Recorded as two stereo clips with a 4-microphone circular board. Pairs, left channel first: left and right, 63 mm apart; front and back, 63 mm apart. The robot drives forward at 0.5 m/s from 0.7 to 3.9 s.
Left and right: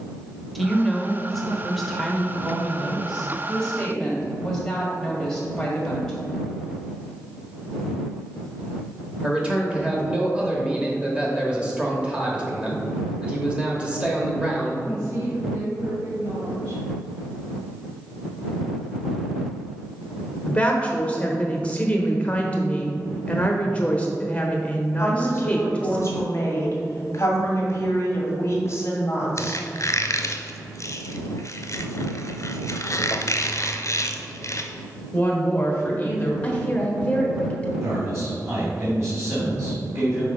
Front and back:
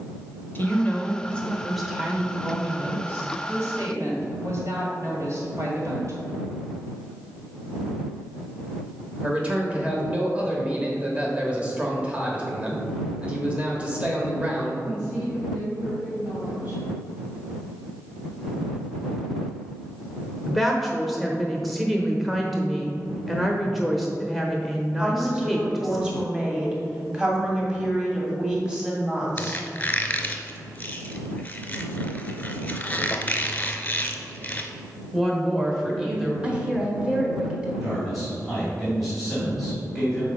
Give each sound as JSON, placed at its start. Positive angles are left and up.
{"t": 0.6, "sound": "a woman speaking", "azimuth_deg": 0, "distance_m": 1.0}
{"t": 3.5, "sound": "a woman speaking", "azimuth_deg": 170, "distance_m": 1.8}
{"t": 9.2, "sound": "a man speaking", "azimuth_deg": -140, "distance_m": 1.2}
{"t": 14.8, "sound": "a woman speaking", "azimuth_deg": -125, "distance_m": 2.5}
{"t": 20.5, "sound": "a woman speaking", "azimuth_deg": 90, "distance_m": 0.8}
{"t": 25.0, "sound": "a woman speaking", "azimuth_deg": 110, "distance_m": 1.9}
{"t": 29.4, "sound": "a squeak", "azimuth_deg": 65, "distance_m": 0.6}
{"t": 35.1, "sound": "a woman speaking", "azimuth_deg": 95, "distance_m": 1.3}
{"t": 36.4, "sound": "a woman speaking", "azimuth_deg": 130, "distance_m": 1.3}
{"t": 37.8, "sound": "a man speaking", "azimuth_deg": -95, "distance_m": 2.0}